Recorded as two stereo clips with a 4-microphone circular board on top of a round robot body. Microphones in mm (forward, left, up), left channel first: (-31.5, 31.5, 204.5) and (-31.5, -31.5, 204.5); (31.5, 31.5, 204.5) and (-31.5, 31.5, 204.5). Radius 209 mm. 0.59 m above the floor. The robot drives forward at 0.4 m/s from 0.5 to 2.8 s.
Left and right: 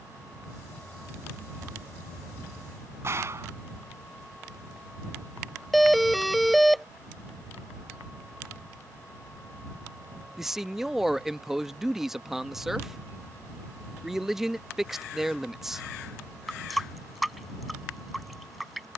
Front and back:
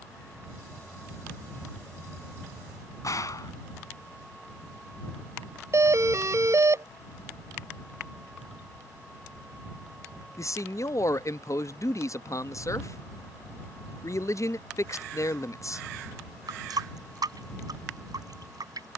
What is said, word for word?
The Seigneur imposed duties upon the serf. Religion fixed their limits.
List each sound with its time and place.
3.0 s a gunshot: 40° right
5.7 s a doorbell: straight behind
10.4 s a man speaking: 5° right
16.5 s a running tap: straight behind